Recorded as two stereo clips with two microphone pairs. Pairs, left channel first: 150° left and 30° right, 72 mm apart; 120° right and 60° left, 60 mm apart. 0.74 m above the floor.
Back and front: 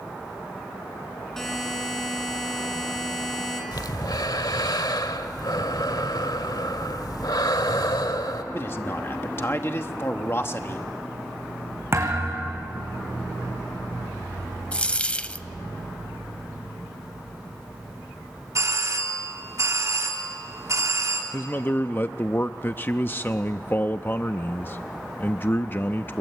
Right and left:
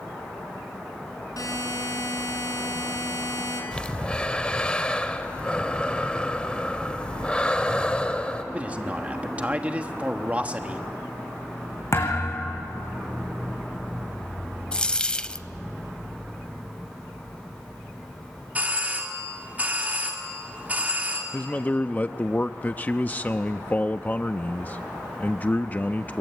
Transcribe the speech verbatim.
It is not appetite, it is ferocity. His mother let the work that she was sewing fall upon her knees and drew Johnny toward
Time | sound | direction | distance
1.4 | a buzzer | 125° right | 4.5 m
3.7 | breathing | 170° left | 1.4 m
8.5 | a man speaking | 115° left | 1.1 m
11.9 | a thud | 80° right | 4.5 m
14.7 | a dropped coin | 160° right | 0.6 m
18.6 | a doorbell | straight ahead | 3 m
21.3 | a man speaking | 165° right | 0.5 m